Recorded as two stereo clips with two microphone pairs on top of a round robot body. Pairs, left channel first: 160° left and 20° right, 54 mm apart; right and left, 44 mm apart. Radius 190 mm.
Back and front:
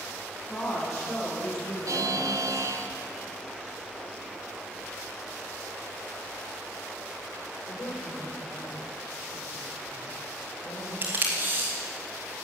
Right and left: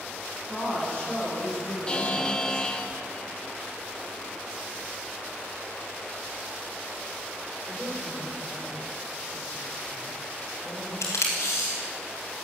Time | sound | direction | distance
0.5 | a woman speaking | 165° right | 6 m
1.9 | a buzzer | 15° right | 0.8 m
7.7 | a woman speaking | 155° left | 4 m
11.0 | tape being pulled | 80° right | 0.6 m